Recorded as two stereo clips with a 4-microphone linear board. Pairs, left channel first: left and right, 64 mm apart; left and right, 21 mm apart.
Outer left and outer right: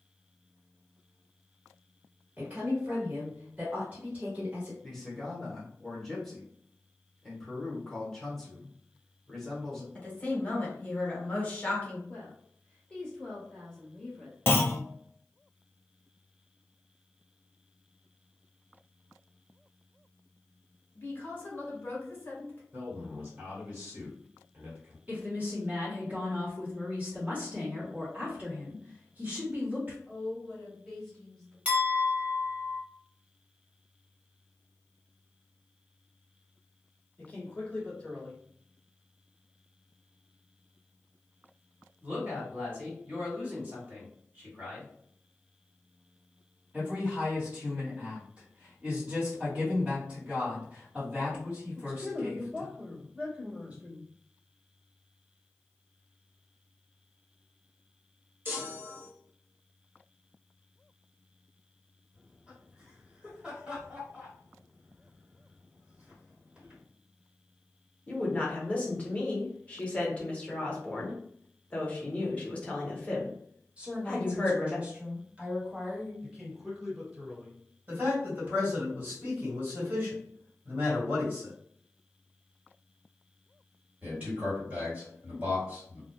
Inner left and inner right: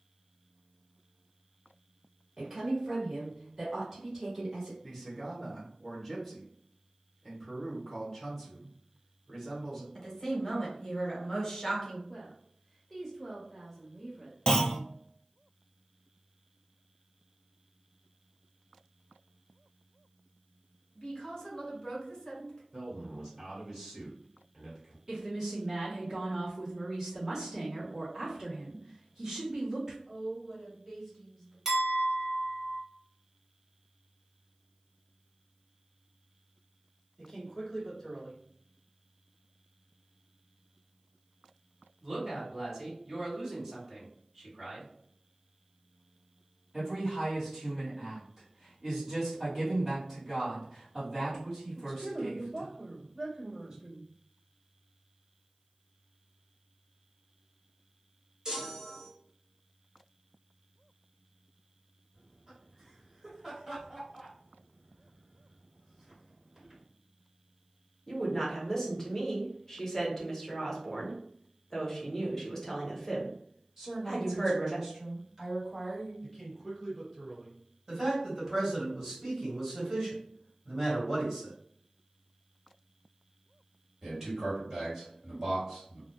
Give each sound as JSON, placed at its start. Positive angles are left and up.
{"t": 2.4, "sound": "a woman speaking", "side_deg": -25, "distance_m": 1.7}
{"t": 4.8, "sound": "a man speaking", "side_deg": 10, "distance_m": 1.0}
{"t": 9.9, "sound": "a woman speaking", "side_deg": 25, "distance_m": 0.9}
{"t": 12.1, "sound": "a woman speaking", "side_deg": 15, "distance_m": 1.4}
{"t": 14.5, "sound": "a clunk", "side_deg": 35, "distance_m": 0.5}
{"t": 20.9, "sound": "a woman speaking", "side_deg": 35, "distance_m": 1.2}
{"t": 22.7, "sound": "a man speaking", "side_deg": -30, "distance_m": 1.6}
{"t": 25.1, "sound": "a woman speaking", "side_deg": -25, "distance_m": 1.4}
{"t": 30.1, "sound": "a woman speaking", "side_deg": 5, "distance_m": 1.5}
{"t": 31.6, "sound": "a clink", "side_deg": -20, "distance_m": 1.0}
{"t": 37.2, "sound": "a man speaking", "side_deg": 25, "distance_m": 1.6}
{"t": 42.0, "sound": "a woman speaking", "side_deg": -25, "distance_m": 1.8}
{"t": 46.7, "sound": "a man speaking", "side_deg": -20, "distance_m": 1.3}
{"t": 51.8, "sound": "a man speaking", "side_deg": -25, "distance_m": 1.5}
{"t": 58.5, "sound": "a chime", "side_deg": -35, "distance_m": 0.8}
{"t": 62.1, "sound": "laughter", "side_deg": -15, "distance_m": 1.6}
{"t": 68.1, "sound": "a woman speaking", "side_deg": 20, "distance_m": 0.8}
{"t": 73.8, "sound": "a woman speaking", "side_deg": -20, "distance_m": 1.2}
{"t": 76.2, "sound": "a man speaking", "side_deg": -5, "distance_m": 1.9}
{"t": 77.9, "sound": "a man speaking", "side_deg": -20, "distance_m": 1.8}
{"t": 84.0, "sound": "a man speaking", "side_deg": -25, "distance_m": 1.8}